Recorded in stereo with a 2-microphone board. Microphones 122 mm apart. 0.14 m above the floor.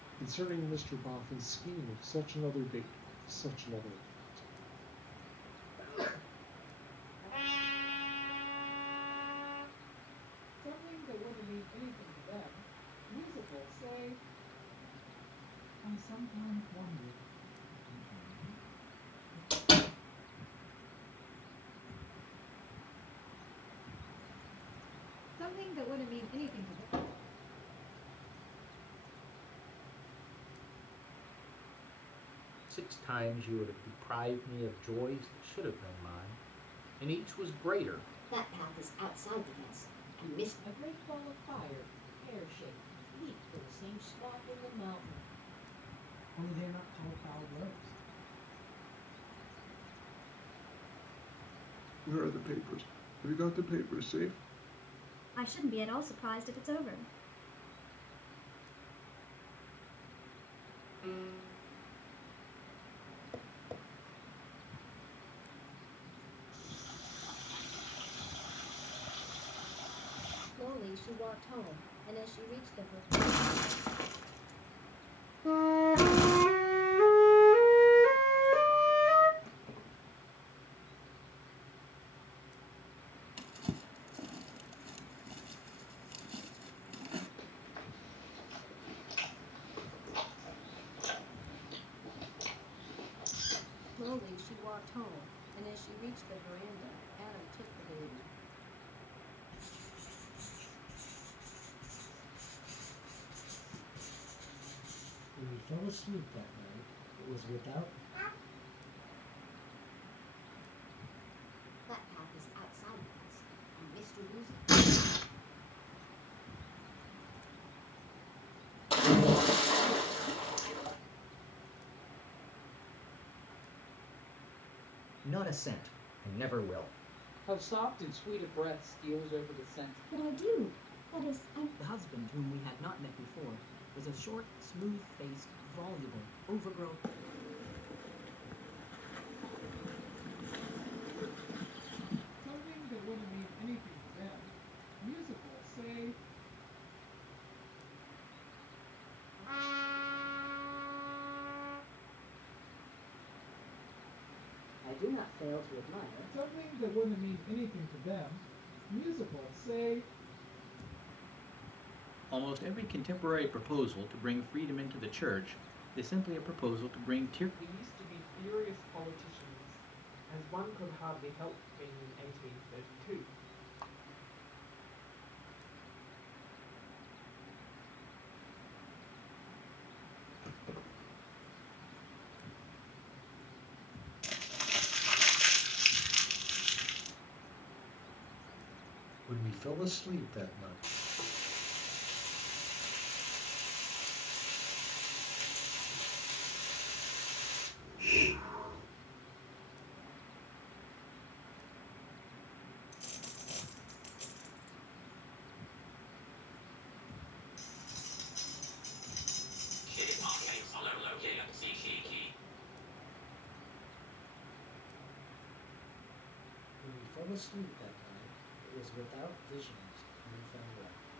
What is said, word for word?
concerning Mister Boffin's scheme of such another date, such another night. Something that wouldn't mean anything to them. Musical, say, I sometimes wonder. Something that wouldn't mean anything to them. Six times you would have deprived me of joys that should have been mine, and each was greater. That path is outside the fence, and miss a great ball of fire, pear-shaped, leaped from the same spot in the mountain. Only they're not called foul blows. Where are the papers? Have you got the papers safe? I shouldn't be at all surprised if it's over. Slowly she walked home, and as she reached the hotel... Slowly she walked home, and as she reached the veranda, Adam took the baby. When he fell asleep that night, it was without... That path is outside the fence, and Mister Woozy... Not a cent, and never will. How soft and sweet a breath steals over the scent. But I do. That is, I... The husband, whom we had not met before, was a short, smooth-faced, voluble, overgrown... Something that wouldn't mean anything to them. Musical, say... I do not fail to admire. Something that wouldn't mean anything to them. Musical, say... Almost every contemporary proposal to bring freedom into the church is simply a proposal to bring tyranny. We used to be furious politicians, as one could hardly help being in eighteen thirty-two. When we fell asleep that night. When we fell asleep that night, it was without visions of newfound life.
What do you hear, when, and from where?
0.2 s a man speaking: 25° left (ahead or behind), 2 m
5.8 s a sneeze: 45° left (ahead or behind), 1.5 m
7.2 s a trumpet: 85° left, 3 m
10.6 s a woman speaking: 55° left (ahead or behind), 4 m
15.8 s a man speaking: 65° left (ahead or behind), 2.5 m
19.5 s a door slam: 45° left (ahead or behind), 3.5 m
25.4 s a woman speaking: 10° left (ahead or behind), 1.4 m
26.9 s a door slam: 60° left (ahead or behind), 4.5 m
32.7 s a man speaking: 10° right (ahead or behind), 1.0 m
38.3 s a woman speaking: 55° left (ahead or behind), 3 m
40.6 s a man speaking: 60° left (ahead or behind), 3.5 m
46.4 s a man speaking: 70° left (ahead or behind), 5 m
52.1 s a man speaking: 10° left (ahead or behind), 1.4 m
55.4 s a woman speaking: 20° left (ahead or behind), 1.2 m
61.0 s a piano: centre (ahead or behind), 1.6 m
63.3 s tapping: 15° right (ahead or behind), 0.7 m
66.5 s a running tap: 70° left (ahead or behind), 5.5 m
70.6 s a woman speaking: 10° left (ahead or behind), 2 m
73.1 s an explosion: 30° left (ahead or behind), 0.9 m
75.5 s a flute: 5° left (ahead or behind), 1.7 m
79.4 s keys jangling: 70° left (ahead or behind), 4.5 m
83.4 s a drawer: 50° right (ahead or behind), 0.9 m
87.4 s chewing: 40° left (ahead or behind), 3 m
94.0 s a woman speaking: 20° right (ahead or behind), 1.2 m
99.5 s writing: 80° left, 4 m
105.4 s a man speaking: 65° left (ahead or behind), 2.5 m
108.1 s a child speaking: 35° left (ahead or behind), 3 m
111.9 s a woman speaking: 35° left (ahead or behind), 1.9 m
114.7 s tearing paper: 30° left (ahead or behind), 1.4 m
118.9 s a splash: 55° left (ahead or behind), 2.5 m
125.2 s a man speaking: 25° left (ahead or behind), 1.1 m
127.5 s a woman speaking: 60° left (ahead or behind), 4 m
130.1 s a woman speaking: 45° left (ahead or behind), 1.6 m
131.8 s a man speaking: 25° left (ahead or behind), 1.1 m
137.0 s a bird: 15° left (ahead or behind), 0.9 m
142.4 s a woman speaking: 15° right (ahead or behind), 2.5 m
149.4 s a trumpet: 30° right (ahead or behind), 1.3 m
154.8 s a man speaking: 65° left (ahead or behind), 5.5 m
156.3 s a woman speaking: 60° left (ahead or behind), 2.5 m
162.3 s a man speaking: centre (ahead or behind), 1.3 m
167.6 s a woman speaking: 5° right (ahead or behind), 2.5 m
173.8 s a camera shutter: 40° left (ahead or behind), 1.1 m
180.4 s keys jangling: 65° left (ahead or behind), 4 m
184.2 s crumpling: 5° left (ahead or behind), 1.4 m
189.3 s a man speaking: centre (ahead or behind), 1.8 m
190.8 s frying: 55° left (ahead or behind), 3.5 m
197.8 s a hiss: 30° right (ahead or behind), 0.9 m
202.9 s a dropped coin: 65° left (ahead or behind), 1.4 m
207.6 s cutlery clinking: 80° left, 3.5 m
209.9 s whispering: 50° left (ahead or behind), 2.5 m
216.8 s a man speaking: 50° left (ahead or behind), 2.5 m